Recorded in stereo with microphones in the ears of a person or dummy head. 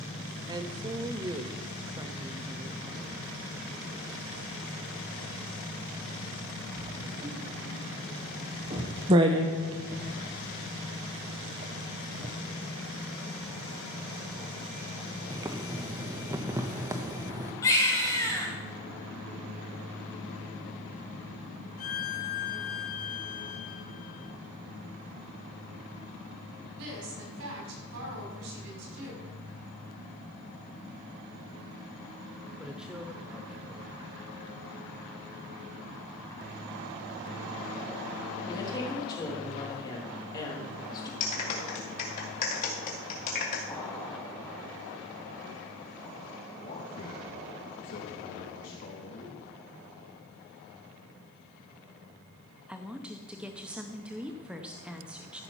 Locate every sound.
0.5 s a woman speaking: 20° right (ahead or behind), 0.6 m
6.8 s writing: 20° right (ahead or behind), 0.8 m
15.3 s boiling: 15° right (ahead or behind), 0.6 m
17.6 s a baby crying: 20° left (ahead or behind), 3.5 m
21.8 s a violin: 45° left (ahead or behind), 0.6 m
26.7 s a woman speaking: 80° right, 5 m
32.6 s a man speaking: 5° right (ahead or behind), 1.1 m
38.5 s a woman speaking: 25° left (ahead or behind), 3 m
41.2 s a clap: 45° left (ahead or behind), 2 m
43.7 s an explosion: 10° left (ahead or behind), 1.9 m
46.6 s a man speaking: 45° left (ahead or behind), 2.5 m
52.7 s a woman speaking: 5° right (ahead or behind), 0.8 m